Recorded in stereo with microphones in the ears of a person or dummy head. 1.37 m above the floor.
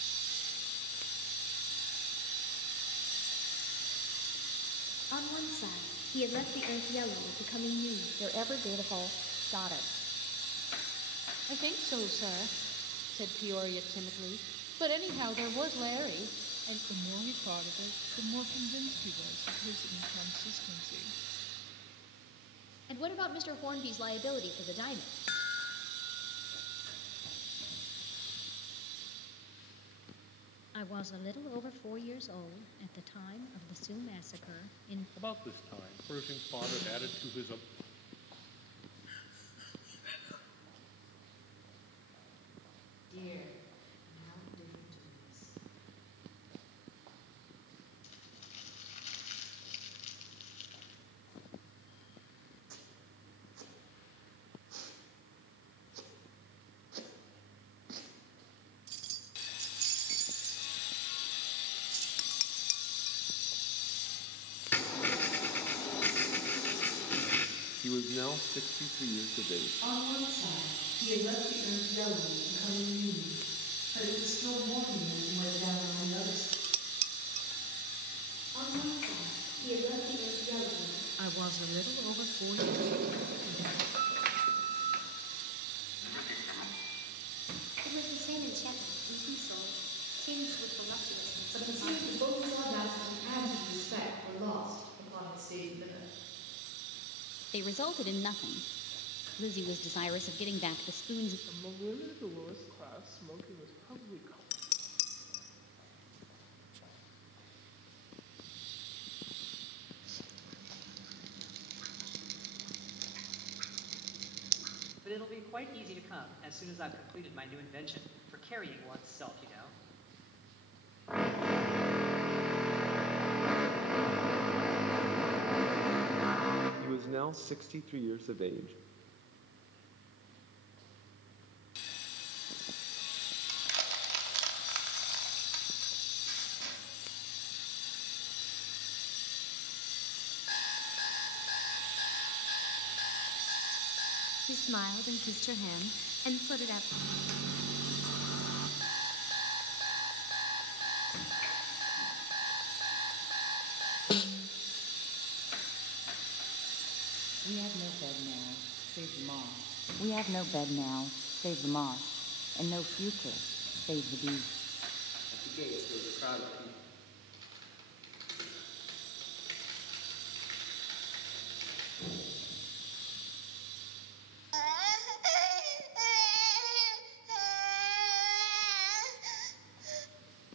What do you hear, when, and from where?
5.1 s a woman speaking: 45° left (ahead or behind), 1.9 m
8.2 s a woman speaking: 15° right (ahead or behind), 0.9 m
11.5 s a woman speaking: 20° right (ahead or behind), 1.2 m
16.9 s a woman speaking: 50° right (ahead or behind), 0.9 m
22.9 s a woman speaking: 25° left (ahead or behind), 1.3 m
25.3 s a chime: 50° left (ahead or behind), 1.1 m
30.7 s a woman speaking: 35° left (ahead or behind), 0.8 m
35.2 s a man speaking: 10° left (ahead or behind), 1.0 m
36.6 s a snare drum: 50° right (ahead or behind), 5.5 m
39.1 s breathing: 40° left (ahead or behind), 1.4 m
43.1 s a woman speaking: 30° left (ahead or behind), 4.5 m
48.0 s crumpling: 40° left (ahead or behind), 3 m
52.7 s footsteps: 60° right (ahead or behind), 4 m; by 58.1 s 50° right (ahead or behind), 3.5 m
58.9 s keys jangling: 60° right (ahead or behind), 1.0 m
62.2 s dishes clattering: 50° left (ahead or behind), 1.0 m
64.7 s writing: 15° left (ahead or behind), 1.7 m
67.8 s a man speaking: 10° left (ahead or behind), 1.3 m
69.8 s a woman speaking: 45° right (ahead or behind), 10 m
76.5 s dishes clattering: 35° right (ahead or behind), 0.7 m
78.5 s a woman speaking: 30° right (ahead or behind), 5.5 m
81.2 s a woman speaking: 70° right (ahead or behind), 1.3 m
82.6 s a sliding door: 50° right (ahead or behind), 1.0 m
86.0 s a man speaking: 80° left, 5 m
87.8 s a woman speaking: 85° right, 3 m
91.5 s a woman speaking: 55° right (ahead or behind), 5 m
97.5 s a woman speaking: 35° left (ahead or behind), 0.8 m
101.5 s a woman speaking: 5° right (ahead or behind), 1.2 m
104.5 s dishes clattering: 80° left, 4 m
110.0 s dripping: 55° right (ahead or behind), 1.1 m
115.0 s a man speaking: 5° right (ahead or behind), 3 m
121.1 s a drill: 5° right (ahead or behind), 1.9 m
126.8 s a man speaking: 35° right (ahead or behind), 0.7 m
133.5 s crushing: 60° right (ahead or behind), 2.5 m
140.5 s an alarm clock: 50° left (ahead or behind), 2.5 m
144.5 s a woman speaking: 70° left (ahead or behind), 0.9 m
146.9 s a microwave: 80° right, 1.6 m
148.8 s an alarm clock: 25° right (ahead or behind), 2.5 m
154.1 s a snare drum: 30° left (ahead or behind), 0.9 m
157.4 s a woman speaking: 35° right (ahead or behind), 1.7 m
160.0 s a woman speaking: 15° left (ahead or behind), 0.6 m
165.3 s a man speaking: 50° left (ahead or behind), 3.5 m
167.3 s typing on a keyboard: 20° right (ahead or behind), 4 m
172.0 s knocking: 25° left (ahead or behind), 9.5 m
174.5 s a baby crying: 60° right (ahead or behind), 0.6 m